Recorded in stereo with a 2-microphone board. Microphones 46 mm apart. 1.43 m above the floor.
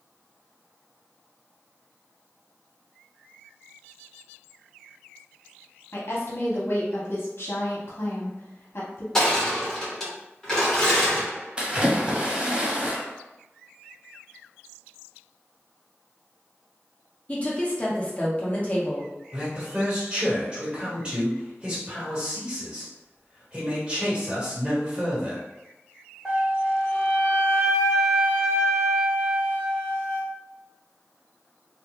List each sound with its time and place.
5.9 s a woman speaking: 55° left (ahead or behind), 0.8 m
9.2 s crushing: 10° left (ahead or behind), 1.1 m
11.6 s a splash: 20° right (ahead or behind), 0.7 m
17.3 s a woman speaking: 25° left (ahead or behind), 0.9 m
19.3 s a man speaking: 20° right (ahead or behind), 1.5 m
26.2 s a flute: 20° right (ahead or behind), 1.4 m